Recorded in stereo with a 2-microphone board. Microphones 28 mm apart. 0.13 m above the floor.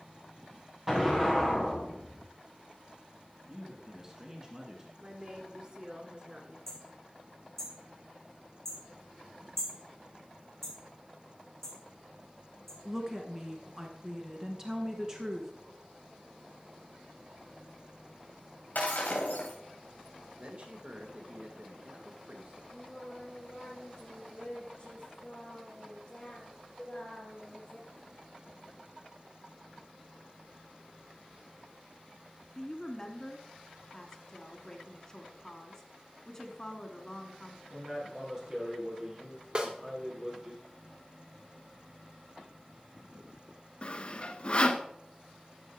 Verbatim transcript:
You have been a strange mother to me. My maid, Lucille, has not yet. Look at me, I pleaded, and tell me the truth. Then she heard that he had been a Catholic priest. Do you remember? Asked Dell, breaking a short pause, which had followed a long conversation. In that monastery was a youth of highly worshipped.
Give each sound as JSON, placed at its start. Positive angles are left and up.
{"t": 0.9, "sound": "an explosion", "side_deg": -15, "distance_m": 3.0}
{"t": 3.5, "sound": "a man speaking", "side_deg": -20, "distance_m": 1.3}
{"t": 5.0, "sound": "a woman speaking", "side_deg": -30, "distance_m": 1.5}
{"t": 6.7, "sound": "hammering", "side_deg": 10, "distance_m": 4.5}
{"t": 12.8, "sound": "a woman speaking", "side_deg": -20, "distance_m": 1.3}
{"t": 18.8, "sound": "breaking glass", "side_deg": 70, "distance_m": 3.0}
{"t": 20.4, "sound": "a man speaking", "side_deg": -50, "distance_m": 1.6}
{"t": 22.7, "sound": "singing", "side_deg": 25, "distance_m": 5.0}
{"t": 26.8, "sound": "a cowbell", "side_deg": 15, "distance_m": 0.9}
{"t": 32.5, "sound": "a woman speaking", "side_deg": 20, "distance_m": 1.2}
{"t": 37.7, "sound": "a man speaking", "side_deg": -30, "distance_m": 3.0}
{"t": 39.5, "sound": "a snare drum", "side_deg": -35, "distance_m": 1.2}
{"t": 43.8, "sound": "sawing", "side_deg": 35, "distance_m": 0.7}